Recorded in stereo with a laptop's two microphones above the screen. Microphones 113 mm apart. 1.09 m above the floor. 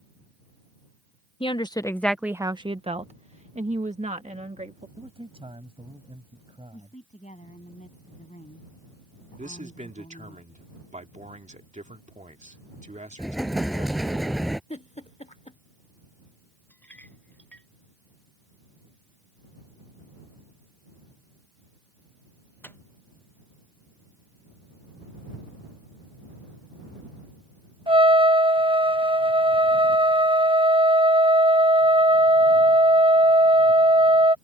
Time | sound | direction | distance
1.4 | a woman speaking | 50° left (ahead or behind) | ?
5.0 | a man speaking | 50° right (ahead or behind) | ?
6.7 | a woman speaking | 85° left | ?
9.4 | a man speaking | 80° right | ?
13.2 | an explosion | centre (ahead or behind) | ?
14.7 | a giggle | 70° left (ahead or behind) | ?
16.7 | a clink | 10° left (ahead or behind) | ?
22.6 | a microwave | 20° left (ahead or behind) | ?
27.9 | a trumpet | 45° right (ahead or behind) | ?